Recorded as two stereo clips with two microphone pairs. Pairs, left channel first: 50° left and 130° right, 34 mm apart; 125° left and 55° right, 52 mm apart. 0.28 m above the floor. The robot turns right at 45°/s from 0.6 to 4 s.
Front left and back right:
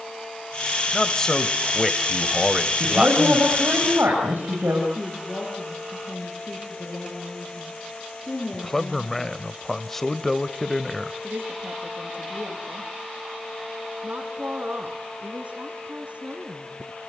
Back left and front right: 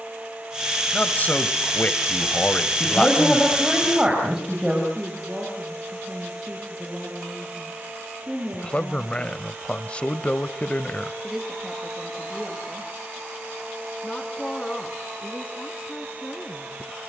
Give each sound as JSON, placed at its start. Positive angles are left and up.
{"t": 0.9, "sound": "a man speaking", "azimuth_deg": 95, "distance_m": 1.6}
{"t": 2.8, "sound": "a woman speaking", "azimuth_deg": 175, "distance_m": 8.0}
{"t": 4.9, "sound": "a woman speaking", "azimuth_deg": 0, "distance_m": 7.5}
{"t": 8.5, "sound": "a man speaking", "azimuth_deg": 120, "distance_m": 1.0}
{"t": 11.2, "sound": "a woman speaking", "azimuth_deg": -135, "distance_m": 6.0}
{"t": 14.0, "sound": "a woman speaking", "azimuth_deg": -155, "distance_m": 2.5}